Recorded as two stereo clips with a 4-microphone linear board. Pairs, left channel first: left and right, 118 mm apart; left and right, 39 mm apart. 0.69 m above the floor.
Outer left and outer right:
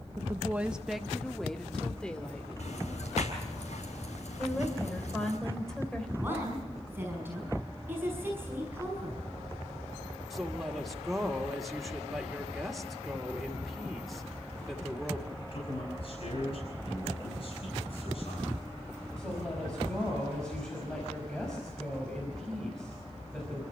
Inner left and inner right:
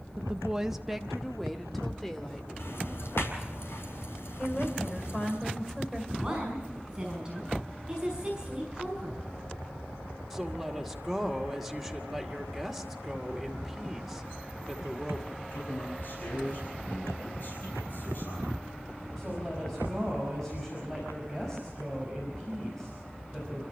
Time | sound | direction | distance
0.2 | a woman speaking | 25° right (ahead or behind) | 0.5 m
2.6 | ticking | 75° left (ahead or behind) | 5.5 m
4.4 | a woman speaking | 5° left (ahead or behind) | 3.5 m
6.2 | a woman speaking | 20° right (ahead or behind) | 5.5 m
10.3 | a woman speaking | centre (ahead or behind) | 2 m
15.4 | a man speaking | 55° left (ahead or behind) | 6 m
19.2 | a woman speaking | 5° left (ahead or behind) | 5 m